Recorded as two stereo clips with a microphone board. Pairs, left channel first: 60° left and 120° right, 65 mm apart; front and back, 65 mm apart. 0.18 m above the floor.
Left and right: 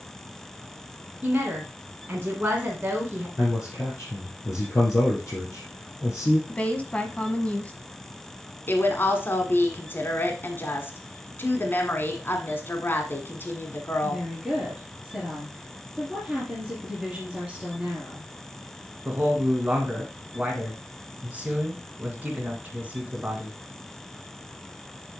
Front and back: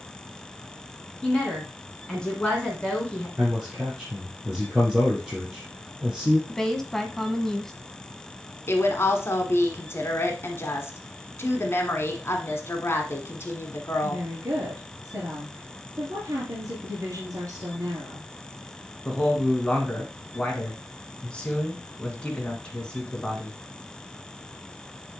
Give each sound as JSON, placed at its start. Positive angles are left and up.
{"t": 1.2, "sound": "a woman speaking", "azimuth_deg": -70, "distance_m": 2.0}
{"t": 3.4, "sound": "a man speaking", "azimuth_deg": 100, "distance_m": 5.0}
{"t": 6.5, "sound": "a woman speaking", "azimuth_deg": 70, "distance_m": 1.0}
{"t": 8.7, "sound": "a woman speaking", "azimuth_deg": 25, "distance_m": 1.3}
{"t": 14.0, "sound": "a woman speaking", "azimuth_deg": 150, "distance_m": 2.5}
{"t": 19.1, "sound": "a man speaking", "azimuth_deg": -65, "distance_m": 1.9}